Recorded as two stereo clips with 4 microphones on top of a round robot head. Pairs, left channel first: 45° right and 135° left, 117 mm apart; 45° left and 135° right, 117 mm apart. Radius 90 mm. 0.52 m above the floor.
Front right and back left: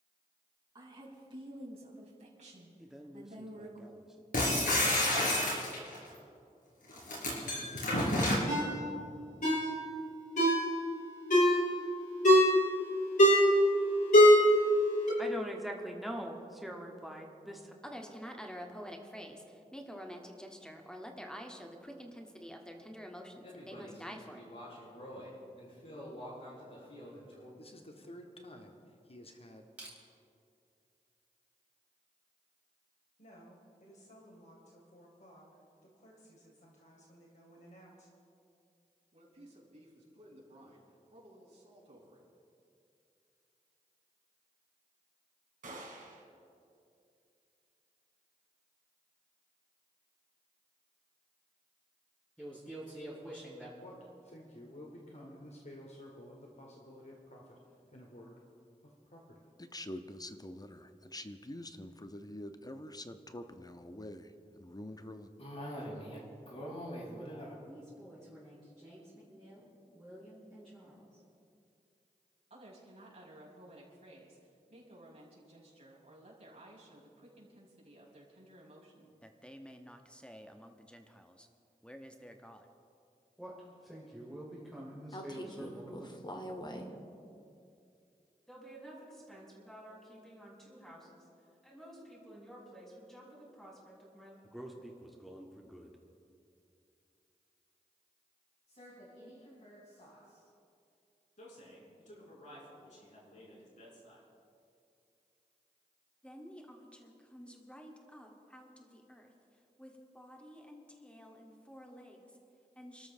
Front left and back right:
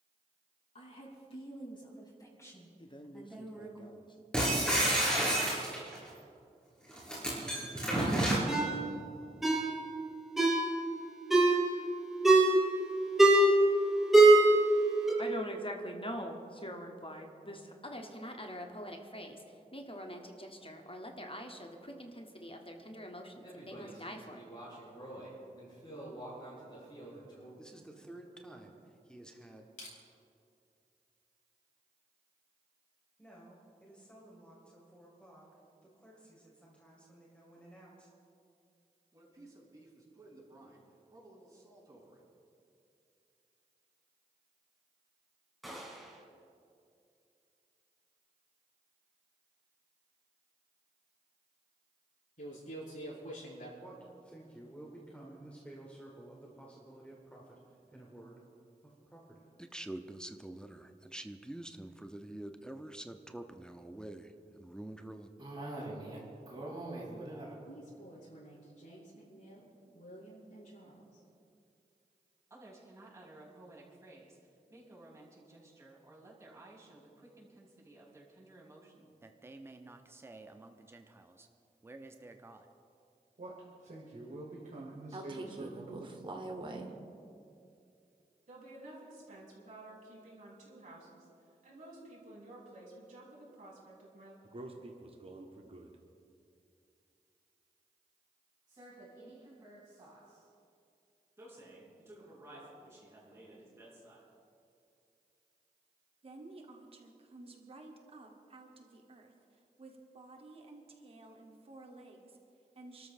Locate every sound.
0.8 s a woman speaking: 75° left, 4.5 m; by 3.8 s 145° left, 4 m
2.8 s a man speaking: 50° left, 0.9 m
4.3 s breaking glass: 40° right, 4.5 m
8.5 s a ringtone: 45° right, 7 m
15.2 s a woman speaking: 45° left, 1.4 m
17.8 s a woman speaking: 35° left, 1.6 m
23.4 s a man speaking: 15° right, 6.5 m
27.6 s a man speaking: 35° right, 1.4 m
29.8 s crushing: 55° left, 4.5 m
33.2 s a woman speaking: 35° right, 2.5 m
39.1 s a man speaking: 165° left, 5 m
45.6 s a gunshot: 135° left, 2.5 m
52.4 s a man speaking: 35° left, 6.5 m
53.8 s a man speaking: 35° right, 1.9 m
59.6 s a man speaking: 35° right, 0.9 m
65.4 s a cough: 85° right, 4.5 m
67.7 s a woman speaking: 40° left, 5.5 m
72.5 s a woman speaking: 160° left, 5 m
79.2 s a man speaking: 115° right, 0.9 m
83.4 s a man speaking: 135° right, 2.5 m
85.1 s a woman speaking: 95° right, 1.9 m
88.5 s a woman speaking: 135° right, 5.5 m
94.4 s a man speaking: 135° right, 1.4 m
98.7 s a woman speaking: 80° right, 4.5 m
101.4 s a man speaking: 65° right, 5.5 m
106.2 s a woman speaking: 125° right, 1.8 m